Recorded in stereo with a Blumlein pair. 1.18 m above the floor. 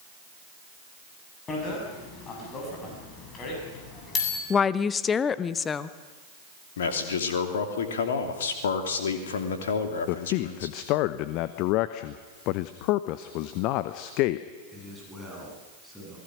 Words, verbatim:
Why do you stare at me so? Messages are abruptly cut off. Sparks leap from the telegraph. The thief had started in that direction, but his purpose was not escape. It is well, said the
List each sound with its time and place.
1.5 s a bicycle bell: 25° left, 7 m
4.5 s a woman speaking: 20° left, 1.0 m
6.8 s a man speaking: 60° left, 3 m
10.1 s a man speaking: 40° left, 0.9 m
14.7 s a man speaking: straight ahead, 9.5 m